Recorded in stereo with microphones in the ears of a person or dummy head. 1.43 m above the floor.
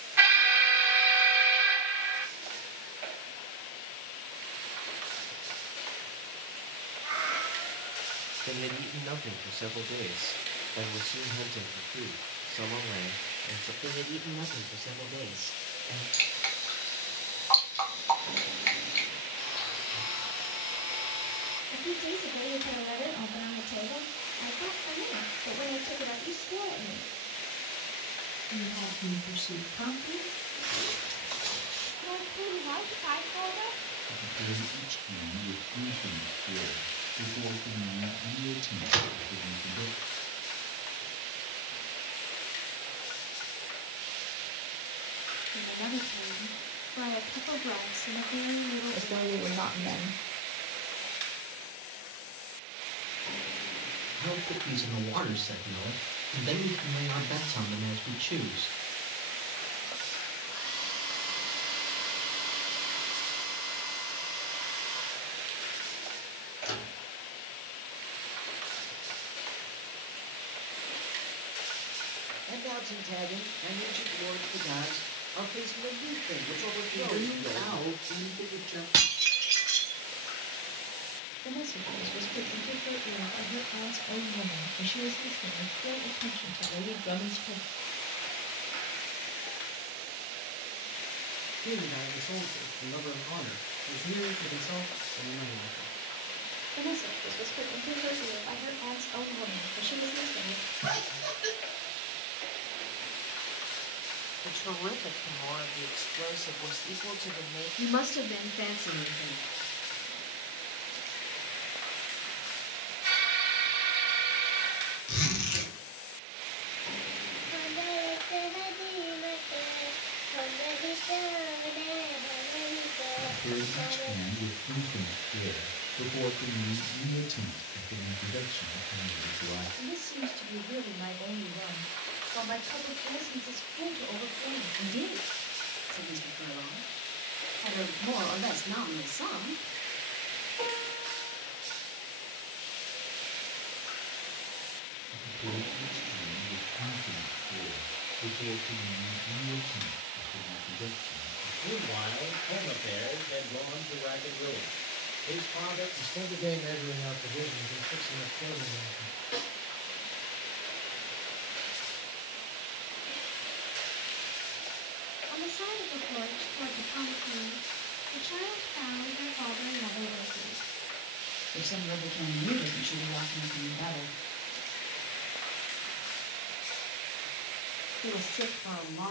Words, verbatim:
They had eaten nothing for several days, and were soon hunting for food. Some away, and so they had eaten nothing for several days, and a few days ago you put a lemon open on the table. I thought for me, but when I took it up, you swore at me. You had been pursued promptly? Well, who was I called up? Then each game with three things scored before putting in any attempt to use the book. In another time, fry a cup of rice in a very little... As though we were not men. I'll put these in the water, said Noah, and then we can lay our bets on them as we choose. And now, Tintaggon, and ancient lords the gods are facing a new thing which overthrows the old. Now, into the chapter. The messages whispered into her ear of her aunt's own woman as she was listening with great attention to Lady Drummond's talk. Clearly that of the soldier and lover of honor is nearer to himself than the money maker. The message was whispered into her ear by her aunt's own woman as she was listening with The terrific power of the explosive was equal to the make. You must have been fancying things. Prepared each hand with three things square before putting in any attempt at the introduction of music life. And this seems to be really my only run, while my cup of blessings is full to overflowing. We did, said Mister Furlong, at a more or less nominal sum. Prepared each hand with three things square before putting in any attempt at the reproduction of... Meanwhile, home affairs had gone to rack and ruin. His father... We spent the day measuring our provisions and fixing up clothing arrangements. On the side of the porch toward the palm trees, the child found her father and mother waiting. If some rebel cannoneer doesn't shoot it off in the coming battle. He was sick for a long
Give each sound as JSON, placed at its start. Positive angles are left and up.
{"t": 0.2, "sound": "an alarm", "side_deg": -10, "distance_m": 0.7}
{"t": 7.0, "sound": "a cat meowing", "side_deg": -15, "distance_m": 0.9}
{"t": 8.5, "sound": "a man speaking", "side_deg": -50, "distance_m": 0.6}
{"t": 13.8, "sound": "a man speaking", "side_deg": -40, "distance_m": 1.0}
{"t": 16.1, "sound": "dripping", "side_deg": 15, "distance_m": 0.9}
{"t": 19.4, "sound": "a blender", "side_deg": 75, "distance_m": 0.8}
{"t": 21.7, "sound": "a woman speaking", "side_deg": 90, "distance_m": 1.6}
{"t": 28.5, "sound": "a woman speaking", "side_deg": 85, "distance_m": 1.6}
{"t": 30.6, "sound": "footsteps", "side_deg": -50, "distance_m": 2.0}
{"t": 32.0, "sound": "a woman speaking", "side_deg": -35, "distance_m": 0.5}
{"t": 34.1, "sound": "a man speaking", "side_deg": -65, "distance_m": 0.9}
{"t": 38.9, "sound": "a gunshot", "side_deg": -70, "distance_m": 1.4}
{"t": 45.5, "sound": "a woman speaking", "side_deg": 75, "distance_m": 0.6}
{"t": 48.9, "sound": "a woman speaking", "side_deg": -35, "distance_m": 0.5}
{"t": 54.2, "sound": "a man speaking", "side_deg": -50, "distance_m": 1.1}
{"t": 60.4, "sound": "a hair dryer", "side_deg": 5, "distance_m": 1.3}
{"t": 66.6, "sound": "a microwave", "side_deg": 65, "distance_m": 0.9}
{"t": 72.5, "sound": "a man speaking", "side_deg": -50, "distance_m": 1.0}
{"t": 76.9, "sound": "a woman speaking", "side_deg": -75, "distance_m": 1.3}
{"t": 78.9, "sound": "dishes clattering", "side_deg": -15, "distance_m": 0.7}
{"t": 81.5, "sound": "a woman speaking", "side_deg": 35, "distance_m": 0.7}
{"t": 86.6, "sound": "typing on a keyboard", "side_deg": 65, "distance_m": 1.8}
{"t": 91.6, "sound": "a man speaking", "side_deg": 65, "distance_m": 0.9}
{"t": 96.8, "sound": "a woman speaking", "side_deg": -35, "distance_m": 1.1}
{"t": 100.8, "sound": "laughter", "side_deg": -75, "distance_m": 1.6}
{"t": 104.4, "sound": "a woman speaking", "side_deg": 20, "distance_m": 0.7}
{"t": 107.8, "sound": "a woman speaking", "side_deg": 55, "distance_m": 0.6}
{"t": 113.0, "sound": "an alarm", "side_deg": -80, "distance_m": 1.3}
{"t": 115.1, "sound": "a zipper", "side_deg": 65, "distance_m": 1.1}
{"t": 117.5, "sound": "singing", "side_deg": 20, "distance_m": 1.0}
{"t": 123.2, "sound": "a man speaking", "side_deg": 55, "distance_m": 0.7}
{"t": 129.8, "sound": "a woman speaking", "side_deg": -55, "distance_m": 1.1}
{"t": 134.8, "sound": "a woman speaking", "side_deg": -65, "distance_m": 1.0}
{"t": 140.6, "sound": "a piano", "side_deg": -35, "distance_m": 1.5}
{"t": 145.1, "sound": "a man speaking", "side_deg": 15, "distance_m": 1.2}
{"t": 151.6, "sound": "a man speaking", "side_deg": 40, "distance_m": 0.8}
{"t": 156.0, "sound": "a man speaking", "side_deg": -5, "distance_m": 1.0}
{"t": 159.3, "sound": "a snare drum", "side_deg": 35, "distance_m": 1.0}
{"t": 165.3, "sound": "a woman speaking", "side_deg": 15, "distance_m": 1.4}
{"t": 171.5, "sound": "a woman speaking", "side_deg": 40, "distance_m": 1.1}
{"t": 178.0, "sound": "a woman speaking", "side_deg": 80, "distance_m": 0.6}